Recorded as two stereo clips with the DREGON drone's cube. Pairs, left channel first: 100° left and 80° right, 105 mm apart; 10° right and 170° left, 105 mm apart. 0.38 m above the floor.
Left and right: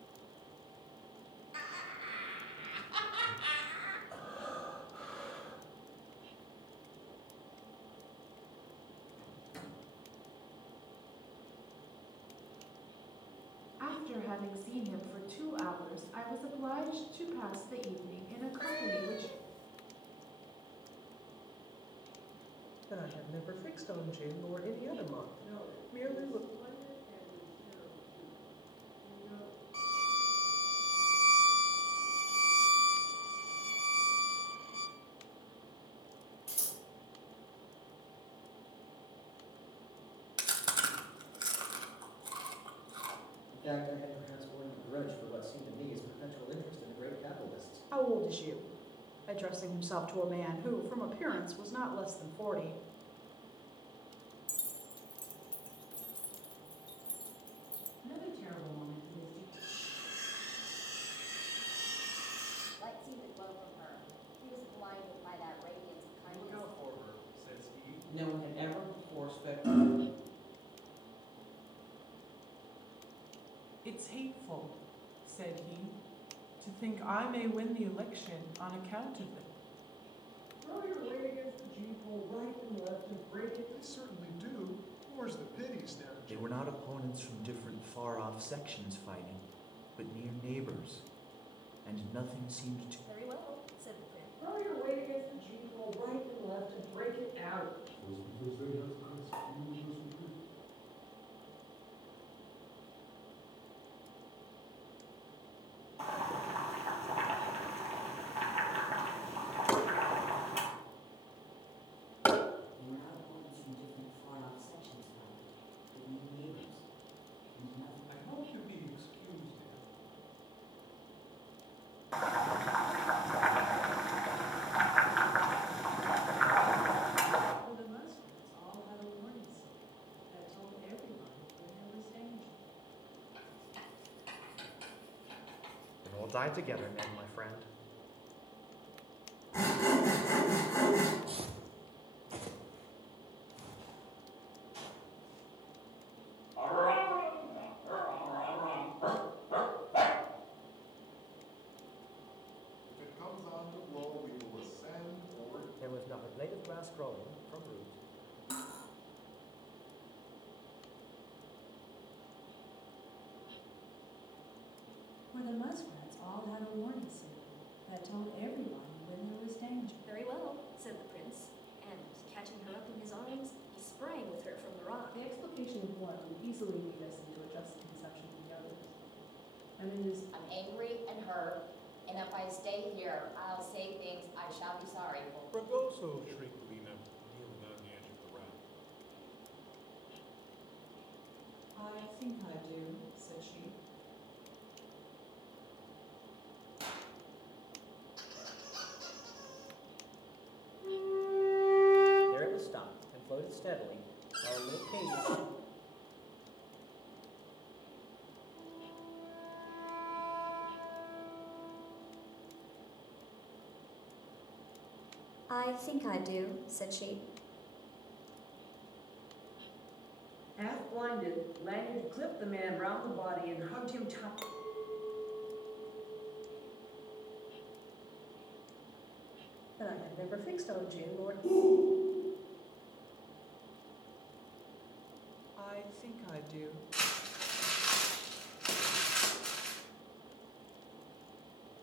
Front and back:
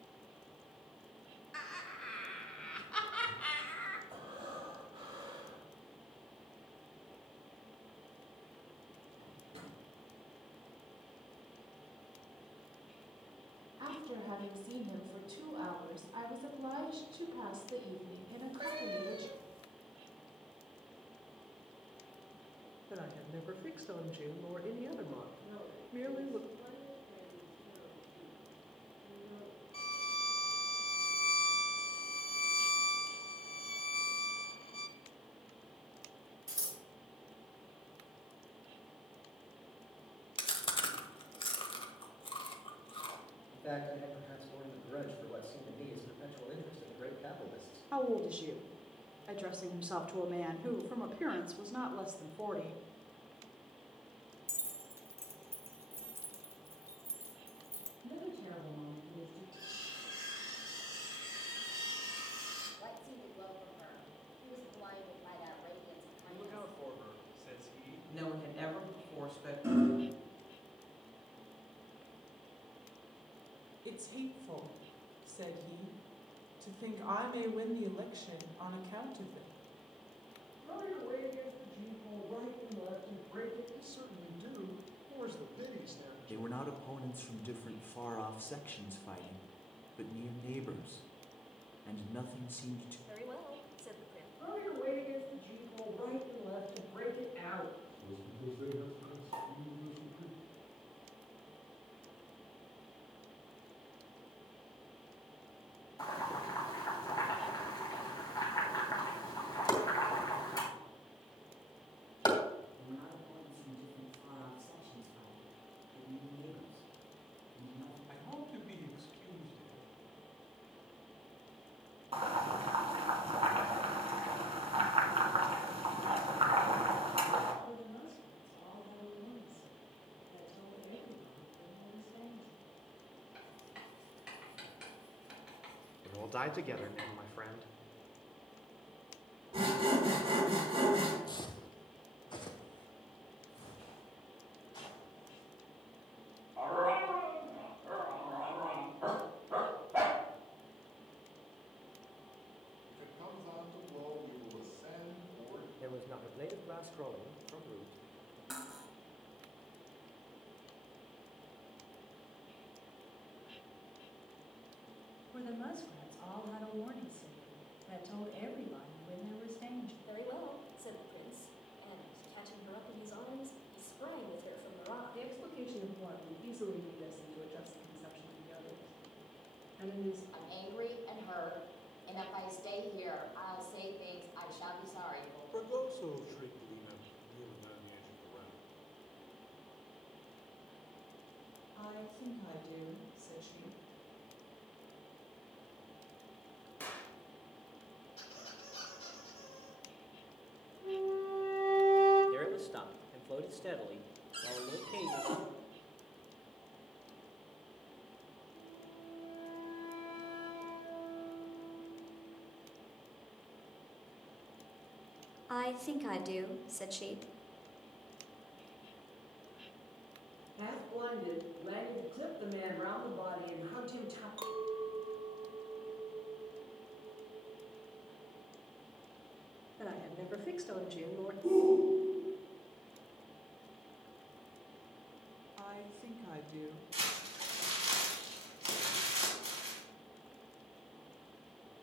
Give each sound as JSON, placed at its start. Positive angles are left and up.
{"t": 1.5, "sound": "laughter", "azimuth_deg": -95, "distance_m": 3.5}
{"t": 4.1, "sound": "breathing", "azimuth_deg": 180, "distance_m": 2.0}
{"t": 9.2, "sound": "a drawer", "azimuth_deg": -175, "distance_m": 4.5}
{"t": 13.8, "sound": "a woman speaking", "azimuth_deg": -155, "distance_m": 3.0}
{"t": 18.3, "sound": "a cat meowing", "azimuth_deg": 140, "distance_m": 1.0}
{"t": 22.9, "sound": "a woman speaking", "azimuth_deg": 110, "distance_m": 1.2}
{"t": 25.4, "sound": "a woman speaking", "azimuth_deg": -170, "distance_m": 4.0}
{"t": 29.7, "sound": "a violin", "azimuth_deg": -45, "distance_m": 0.6}
{"t": 36.5, "sound": "scissors", "azimuth_deg": 115, "distance_m": 5.0}
{"t": 40.4, "sound": "chewing", "azimuth_deg": -40, "distance_m": 1.2}
{"t": 43.5, "sound": "a man speaking", "azimuth_deg": 60, "distance_m": 2.5}
{"t": 47.9, "sound": "a woman speaking", "azimuth_deg": -135, "distance_m": 0.9}
{"t": 54.5, "sound": "keys jangling", "azimuth_deg": 110, "distance_m": 1.0}
{"t": 58.0, "sound": "a woman speaking", "azimuth_deg": 160, "distance_m": 5.5}
{"t": 59.5, "sound": "cutlery clinking", "azimuth_deg": -135, "distance_m": 4.5}
{"t": 62.8, "sound": "a woman speaking", "azimuth_deg": 45, "distance_m": 2.0}
{"t": 66.2, "sound": "a man speaking", "azimuth_deg": -105, "distance_m": 2.0}
{"t": 68.1, "sound": "a woman speaking", "azimuth_deg": -100, "distance_m": 4.5}
{"t": 69.6, "sound": "hammering", "azimuth_deg": -125, "distance_m": 3.5}
{"t": 73.8, "sound": "a woman speaking", "azimuth_deg": -150, "distance_m": 1.6}
{"t": 80.6, "sound": "a woman speaking", "azimuth_deg": -125, "distance_m": 3.5}
{"t": 83.7, "sound": "a man speaking", "azimuth_deg": -170, "distance_m": 1.9}
{"t": 86.3, "sound": "a man speaking", "azimuth_deg": -35, "distance_m": 0.8}
{"t": 93.1, "sound": "a woman speaking", "azimuth_deg": -110, "distance_m": 1.4}
{"t": 94.4, "sound": "a woman speaking", "azimuth_deg": -85, "distance_m": 4.5}
{"t": 97.8, "sound": "a man speaking", "azimuth_deg": 150, "distance_m": 4.5}
{"t": 99.3, "sound": "a pop", "azimuth_deg": 165, "distance_m": 3.0}
{"t": 106.0, "sound": "boiling", "azimuth_deg": -65, "distance_m": 2.5}
{"t": 109.7, "sound": "chopping", "azimuth_deg": 30, "distance_m": 2.5}
{"t": 112.8, "sound": "a man speaking", "azimuth_deg": 100, "distance_m": 4.5}
{"t": 118.1, "sound": "a man speaking", "azimuth_deg": 80, "distance_m": 3.5}
{"t": 122.1, "sound": "boiling", "azimuth_deg": -165, "distance_m": 1.9}
{"t": 127.6, "sound": "a woman speaking", "azimuth_deg": 0, "distance_m": 3.0}
{"t": 133.3, "sound": "writing", "azimuth_deg": -110, "distance_m": 5.5}
{"t": 136.1, "sound": "a man speaking", "azimuth_deg": 55, "distance_m": 0.9}
{"t": 139.5, "sound": "sawing", "azimuth_deg": 160, "distance_m": 2.5}
{"t": 141.3, "sound": "footsteps", "azimuth_deg": -55, "distance_m": 0.8}
{"t": 146.6, "sound": "a dog barking", "azimuth_deg": 100, "distance_m": 4.0}
{"t": 152.9, "sound": "a man speaking", "azimuth_deg": 150, "distance_m": 3.0}
{"t": 155.8, "sound": "a man speaking", "azimuth_deg": 125, "distance_m": 0.8}
{"t": 158.5, "sound": "cutlery clinking", "azimuth_deg": 80, "distance_m": 1.5}
{"t": 165.3, "sound": "a woman speaking", "azimuth_deg": 65, "distance_m": 2.0}
{"t": 170.1, "sound": "a woman speaking", "azimuth_deg": 15, "distance_m": 2.5}
{"t": 175.1, "sound": "a woman speaking", "azimuth_deg": 95, "distance_m": 1.6}
{"t": 180.3, "sound": "a woman speaking", "azimuth_deg": -55, "distance_m": 2.5}
{"t": 185.5, "sound": "a man speaking", "azimuth_deg": -20, "distance_m": 1.0}
{"t": 191.8, "sound": "a woman speaking", "azimuth_deg": -55, "distance_m": 5.5}
{"t": 196.8, "sound": "a gunshot", "azimuth_deg": -80, "distance_m": 1.0}
{"t": 198.2, "sound": "a squeak", "azimuth_deg": -35, "distance_m": 5.0}
{"t": 200.8, "sound": "a flute", "azimuth_deg": 160, "distance_m": 5.5}
{"t": 202.3, "sound": "a man speaking", "azimuth_deg": 85, "distance_m": 1.0}
{"t": 204.3, "sound": "a cupboard door", "azimuth_deg": 145, "distance_m": 1.4}
{"t": 208.5, "sound": "a flute", "azimuth_deg": -45, "distance_m": 1.9}
{"t": 215.5, "sound": "a woman speaking", "azimuth_deg": 80, "distance_m": 1.0}
{"t": 220.6, "sound": "a woman speaking", "azimuth_deg": -160, "distance_m": 4.0}
{"t": 224.4, "sound": "a clink", "azimuth_deg": -155, "distance_m": 0.7}
{"t": 229.8, "sound": "a woman speaking", "azimuth_deg": 75, "distance_m": 1.7}
{"t": 231.4, "sound": "a shout", "azimuth_deg": 100, "distance_m": 3.0}
{"t": 235.6, "sound": "a woman speaking", "azimuth_deg": 175, "distance_m": 0.9}
{"t": 236.9, "sound": "crumpling", "azimuth_deg": -175, "distance_m": 3.0}